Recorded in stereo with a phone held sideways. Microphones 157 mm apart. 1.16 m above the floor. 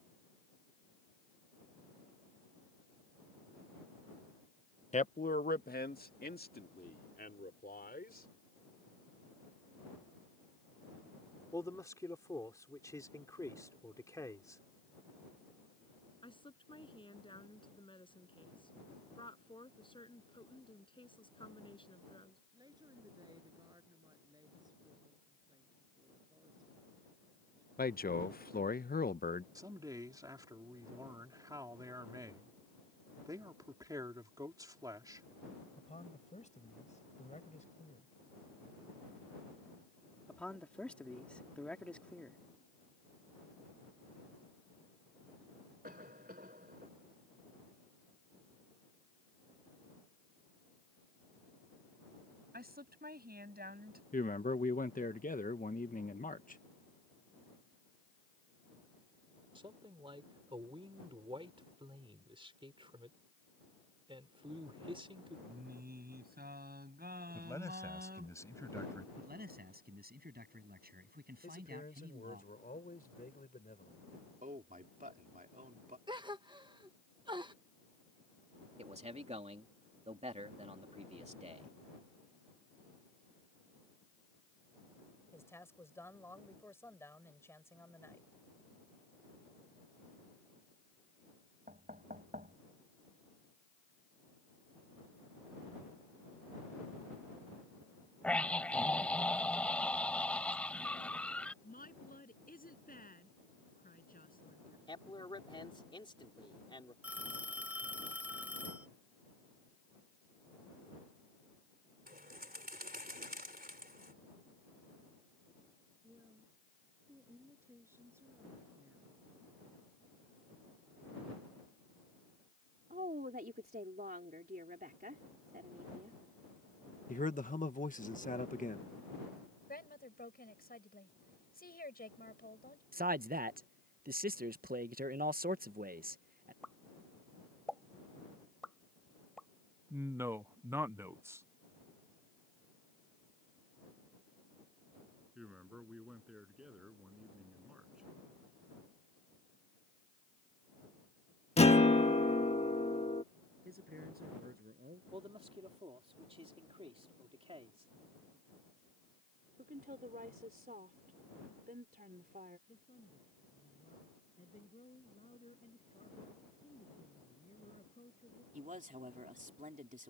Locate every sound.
4.9 s a man speaking: 50° left (ahead or behind); by 8.3 s 80° left
11.5 s a man speaking: 20° left (ahead or behind)
16.2 s a woman speaking: 30° left (ahead or behind)
22.5 s a woman speaking: 25° right (ahead or behind)
27.8 s a man speaking: 75° left (ahead or behind)
29.6 s a man speaking: 25° right (ahead or behind)
35.8 s a man speaking: 50° left (ahead or behind)
40.3 s a man speaking: 10° left (ahead or behind)
45.8 s a cough: 75° right (ahead or behind)
52.5 s a woman speaking: 85° right
54.1 s a man speaking: 60° left (ahead or behind)
59.5 s a man speaking: 35° right (ahead or behind)
65.5 s singing: 85° right
67.3 s a man speaking: 20° left (ahead or behind)
69.2 s a man speaking: 85° right
71.4 s a man speaking: 70° left (ahead or behind)
74.4 s a man speaking: 60° right (ahead or behind)
76.1 s a gasp: 30° right (ahead or behind)
78.8 s a man speaking: 45° right (ahead or behind)
85.3 s a man speaking: 15° left (ahead or behind)
91.7 s knocking: 65° right (ahead or behind)
98.2 s a scream: 5° left (ahead or behind)
101.6 s a woman speaking: 65° left (ahead or behind)
104.9 s a man speaking: 30° left (ahead or behind)
107.0 s a phone ringing: 10° right (ahead or behind)
112.1 s a bird: 70° right (ahead or behind)
116.0 s a woman speaking: 15° right (ahead or behind)
122.9 s a woman speaking: 75° right (ahead or behind)
127.1 s a man speaking: 55° left (ahead or behind)
129.7 s a woman speaking: 75° left (ahead or behind)
132.9 s a man speaking: 70° right (ahead or behind)
136.6 s a pop: centre (ahead or behind)
139.9 s a man speaking: 15° right (ahead or behind)
145.3 s a man speaking: 5° right (ahead or behind)
151.6 s a guitar: 45° left (ahead or behind)
153.7 s a man speaking: 85° right
155.1 s a man speaking: 35° right (ahead or behind)
159.6 s a woman speaking: 70° right (ahead or behind)
162.7 s a man speaking: 45° left (ahead or behind)
168.5 s a man speaking: 55° right (ahead or behind)